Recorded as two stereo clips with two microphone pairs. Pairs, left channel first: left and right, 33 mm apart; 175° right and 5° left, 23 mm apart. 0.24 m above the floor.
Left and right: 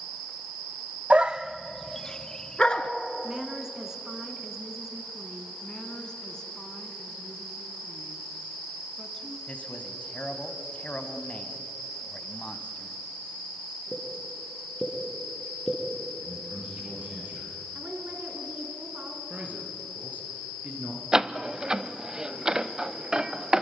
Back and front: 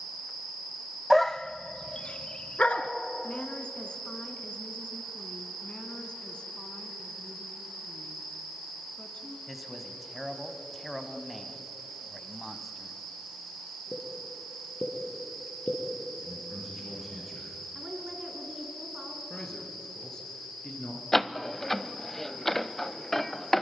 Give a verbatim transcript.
Manners as fine as Missus McLean. Manners as fine as Missus McLean. But to... This was a terrible, terrible man, or a monster. And the Princess Voice answered. I wonder whether it will be in full ball. Fraser, of course, did not...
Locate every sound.
1.1 s a dog barking: 90° right, 0.5 m; by 2.9 s 155° left, 1.6 m
3.2 s a woman speaking: 160° right, 2 m
5.6 s a woman speaking: 155° left, 2.5 m
9.5 s a man speaking: 90° left, 1.7 m
13.9 s a pop: 170° left, 4 m
16.2 s a man speaking: 90° right, 5.5 m
17.8 s a woman speaking: 60° right, 3.5 m
19.3 s a man speaking: 115° right, 4 m
21.1 s a door slam: 110° right, 0.6 m